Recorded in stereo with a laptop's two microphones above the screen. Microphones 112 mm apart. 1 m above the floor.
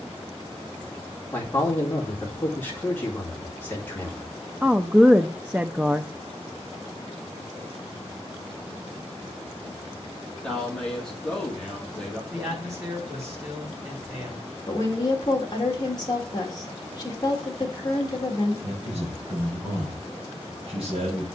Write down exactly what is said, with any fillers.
by falling in love with a foolish clergywoman, said Trim. Oh, good, said Garth. Thou mayest go now, Zeta. The atmosphere was still and pale. But when Leopold uttered himself thus, she felt that the current of events had disappeared on. She said,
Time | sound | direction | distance
1.3 | a man speaking | 15° left (ahead or behind) | 2.0 m
4.6 | a woman speaking | 10° right (ahead or behind) | 0.5 m
10.4 | a man speaking | 5° left (ahead or behind) | 2.0 m
12.3 | a man speaking | 25° right (ahead or behind) | 3.5 m
14.7 | a woman speaking | 35° left (ahead or behind) | 1.8 m
18.6 | a man speaking | 60° right (ahead or behind) | 5 m